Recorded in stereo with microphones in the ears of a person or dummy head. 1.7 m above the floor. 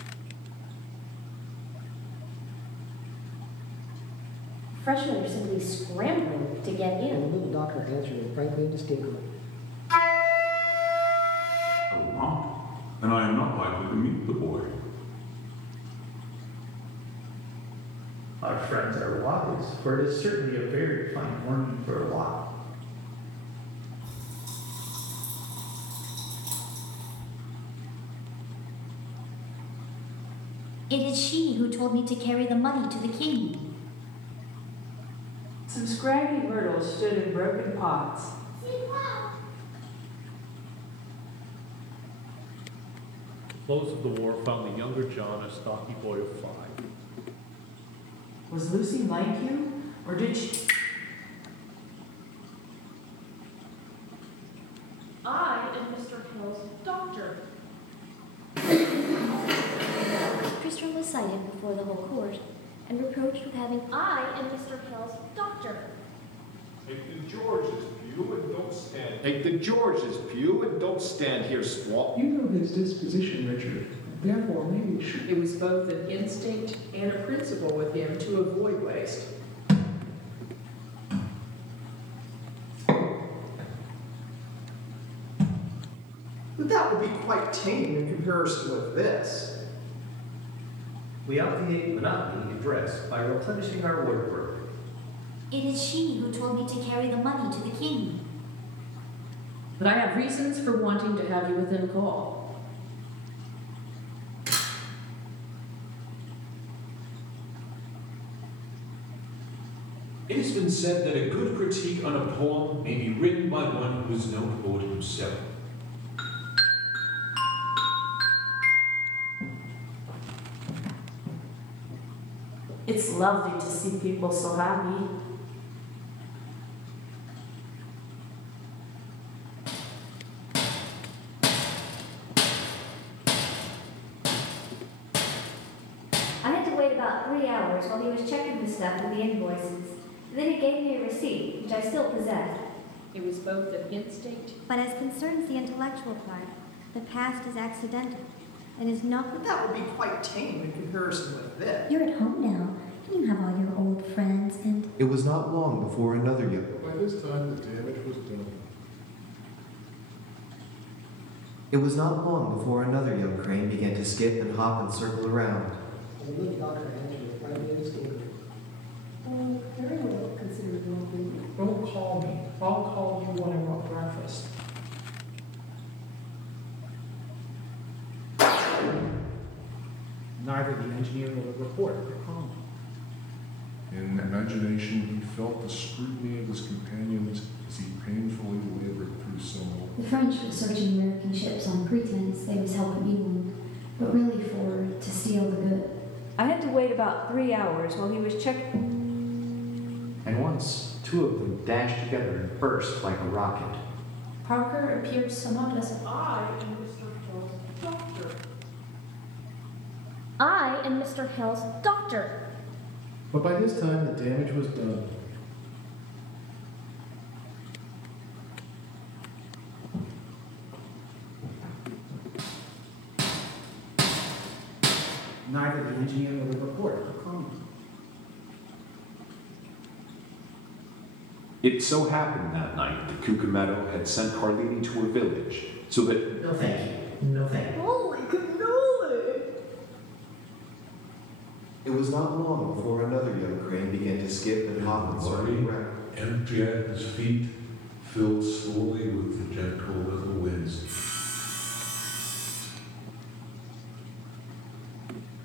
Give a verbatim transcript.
Freshmen are simply scrambling to get in. The little doctor answered it frankly and distinctly. I will not, and I am not likely to meet the boy. Our friends are wise, for it is certainly a very fine morning for a walk. It is she who told me to carry the money to the king. Some scraggy myrtles stood in broken pots. Close of the war found the younger John a stocky boy of five. Was Lucy like you, or did she? I am Mister Hill's doctor. Tristram was cited before the whole court and reproached with having I am Mister Hill's doctor. Take the George's pew and don't stand. Take the George's pew and don't stand here, swap. You know his disposition, Richard. Therefore, maybe it should. It was both an instinct and a principle with him to avoid waste. But that would be quite tame in comparison with this. We obviate monotony in dress by replenishing our wardrobe. It is she who told me to carry the money to the king. But I have reasons for wanting to have you within call. It has been said that a good critique on a poem may be written by one who is no poet himself. It's lovely to see people so happy. I had to wait about three hours while he was checking the stuff with the invoices. Then he gave me a receipt, which I still possess. It was both an instinct. But as concerns the intellectual part, the past is accidental and is not. But that would be quite tame in comparison with this. You're at home now, and you have all your old friends and. It was not long before another young. By this time, the damage was done. It was not long before another young crane began to skip and hop and circle around. The little doctor answered it right in his finger. Oh, very well considered lovely. Don't call me. I'll call you when I want breakfast. Neither the engineer nor the reporter could calm him. In imagination, he felt the scrutiny of his companions as he painfully labored through some old. The French were searching American ships on pretense they was helping England, but really for to steal the good. I had to wait about three hours while he was checking. And once, two of them dashed together and burst like a rocket. Parker appeared somewhat as I am Mister Hill's doctor. I am Mister Hill's doctor. But by this time, the damage was done. Neither the engineer nor the reporter could comment. It so happened that night that Cucumetto had sent Carlini to her village, so that... No thank you. No thank you. Holy cannoli! It was not long before another young crane began to skip and hop and circle around. Empty at his feet, filled slowly with the gentle little winds.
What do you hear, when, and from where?
4.7 s a woman speaking: 15° right (ahead or behind), 2 m
7.1 s a man speaking: 55° left (ahead or behind), 0.6 m
9.9 s a flute: 75° left (ahead or behind), 1.5 m
11.9 s a man speaking: 30° left (ahead or behind), 1.7 m
18.4 s a man speaking: 50° right (ahead or behind), 1.1 m
24.0 s a pop: 55° right (ahead or behind), 2.5 m
30.9 s a man speaking: 50° left (ahead or behind), 1.1 m
35.7 s a woman speaking: 10° left (ahead or behind), 2 m
38.5 s a child speaking: 75° right (ahead or behind), 2.5 m
43.5 s a man speaking: 55° right (ahead or behind), 0.7 m
48.5 s a woman speaking: 10° left (ahead or behind), 2.5 m
50.5 s dripping: 40° left (ahead or behind), 2.5 m
55.2 s a woman speaking: 50° right (ahead or behind), 1.0 m
58.6 s typing on a keyboard: 10° right (ahead or behind), 0.7 m
60.6 s a woman speaking: 40° left (ahead or behind), 0.8 m
63.9 s a woman speaking: 25° right (ahead or behind), 0.9 m
66.9 s a man speaking: 35° left (ahead or behind), 2.5 m
69.2 s a man speaking: 60° right (ahead or behind), 1.0 m
72.1 s a woman speaking: 20° right (ahead or behind), 1.6 m
75.3 s a woman speaking: 45° right (ahead or behind), 1.4 m
79.7 s a thud: 35° right (ahead or behind), 1.4 m
86.6 s a woman speaking: 60° right (ahead or behind), 2 m
91.3 s a man speaking: 65° right (ahead or behind), 2 m
95.5 s a man speaking: 70° right (ahead or behind), 1.3 m
99.8 s a woman speaking: 45° right (ahead or behind), 1.1 m
104.5 s a camera shutter: 55° right (ahead or behind), 1.0 m
110.3 s a man speaking: 40° right (ahead or behind), 3 m
116.2 s a chime: centre (ahead or behind), 1.1 m
119.4 s footsteps: 30° right (ahead or behind), 2 m; by 122.8 s 20° left (ahead or behind), 1.9 m
122.9 s a woman speaking: 10° left (ahead or behind), 1.4 m
129.7 s a rattle: 60° left (ahead or behind), 0.8 m
136.4 s a woman speaking: 35° left (ahead or behind), 1.3 m
143.1 s a woman speaking: 30° right (ahead or behind), 0.8 m
144.7 s a woman speaking: 65° left (ahead or behind), 0.7 m
149.3 s a woman speaking: 80° left, 1.5 m
151.9 s a woman speaking: 45° left (ahead or behind), 1.2 m
155.0 s a man speaking: 45° right (ahead or behind), 0.8 m
156.7 s a man speaking: 65° right (ahead or behind), 1.6 m
161.7 s a man speaking: 65° right (ahead or behind), 1.1 m
166.2 s a man speaking: 35° left (ahead or behind), 2 m
171.6 s a woman speaking: 25° right (ahead or behind), 3 m
178.4 s a whoosh: 65° left (ahead or behind), 1.2 m
180.4 s a man speaking: 10° right (ahead or behind), 0.8 m
183.9 s a man speaking: 5° right (ahead or behind), 1.0 m
190.0 s a woman speaking: 35° right (ahead or behind), 1.8 m
196.4 s a woman speaking: 25° left (ahead or behind), 0.7 m
198.7 s a guitar: 35° right (ahead or behind), 0.9 m
200.2 s a man speaking: 10° right (ahead or behind), 1.2 m
204.4 s a woman speaking: 50° left (ahead or behind), 1.9 m
206.0 s a woman speaking: 45° right (ahead or behind), 1.4 m
210.4 s a woman speaking: 20° right (ahead or behind), 0.5 m
213.3 s a man speaking: 45° right (ahead or behind), 1.1 m
219.9 s footsteps: centre (ahead or behind), 1.8 m; by 222.3 s 35° left (ahead or behind), 2 m
222.4 s a rattle: 50° right (ahead or behind), 0.8 m
225.4 s a man speaking: 75° right (ahead or behind), 1.4 m
231.6 s a man speaking: 15° right (ahead or behind), 0.9 m
236.3 s a man speaking: 70° right (ahead or behind), 2.5 m
237.8 s a woman speaking: 10° right (ahead or behind), 0.5 m
241.8 s a man speaking: 35° left (ahead or behind), 2 m
244.8 s a man speaking: 30° right (ahead or behind), 3 m
250.8 s sawing: 35° right (ahead or behind), 0.7 m